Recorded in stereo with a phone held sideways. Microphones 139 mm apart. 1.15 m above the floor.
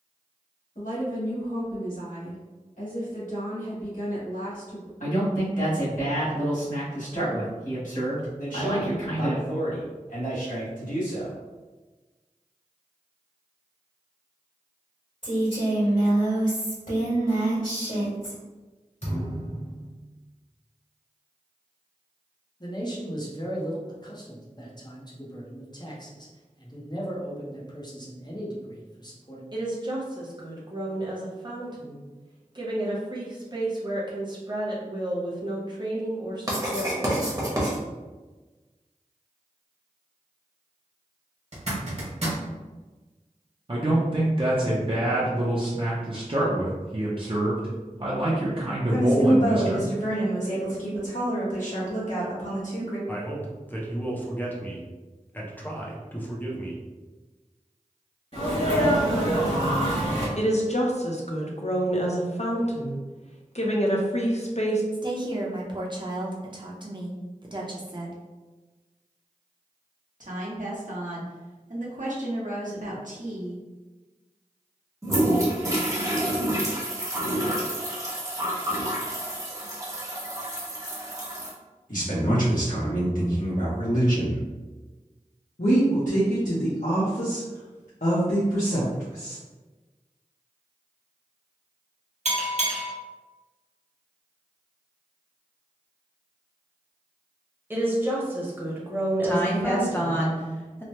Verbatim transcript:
The light of a new hope in his eye, as if the dawn had begun at last to. I don't think that's a bad little smack to start with, he observed. Then I like your shine kind thy of. authority and thy strength to do so. D J Mello, spin that shit. The nation was very little accustomed at that time to the burden of taxes, and it never opened their purses in any degree for supporting. It is just as good grown as a fountain, giving it a free space where it can spread at will with no training or support. I don't think that's a bad little smack to start with, he observed. I like your kind of bowling, mister. Mister Vernon was able to keep a tolerably sharp lookout upon the two great. I hope that you will forget me and try to forgive me. It is just as good grown as a fountain, giving it a free space. Stay here, my poor child, and talk to me, the Duchess said. Time passed on, and the question arose about tea. He spent much of his time in thinking about religion. We will take you to the office of the preceptress. It is just as good grown as. Time passed on,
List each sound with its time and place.
0.8 s a woman speaking: 70° left (ahead or behind), 1.6 m
5.0 s a man speaking: 65° left (ahead or behind), 1.7 m
8.4 s a man speaking: 75° left (ahead or behind), 1.5 m
15.2 s a woman speaking: 65° left (ahead or behind), 1.5 m
19.0 s a thud: 55° left (ahead or behind), 1.8 m
22.6 s a man speaking: 30° left (ahead or behind), 0.7 m
29.5 s a woman speaking: 30° right (ahead or behind), 0.9 m
36.5 s writing: 25° right (ahead or behind), 0.8 m
41.5 s a zipper: 50° right (ahead or behind), 1.2 m
43.7 s a man speaking: 40° right (ahead or behind), 0.5 m
48.9 s a woman speaking: 60° left (ahead or behind), 1.1 m
53.1 s a man speaking: 15° left (ahead or behind), 0.5 m
58.3 s a sneeze: 50° left (ahead or behind), 1.7 m
60.4 s a woman speaking: 50° left (ahead or behind), 0.5 m
64.9 s a woman speaking: 35° right (ahead or behind), 0.6 m
70.2 s a woman speaking: 65° right (ahead or behind), 0.9 m
75.0 s a toilet flushing: 25° right (ahead or behind), 1.0 m
81.9 s a man speaking: 70° left (ahead or behind), 1.3 m
85.6 s a woman speaking: 60° left (ahead or behind), 0.7 m
92.2 s a bell: 55° right (ahead or behind), 0.6 m
97.7 s a woman speaking: 15° right (ahead or behind), 0.8 m
99.2 s a woman speaking: 15° left (ahead or behind), 0.5 m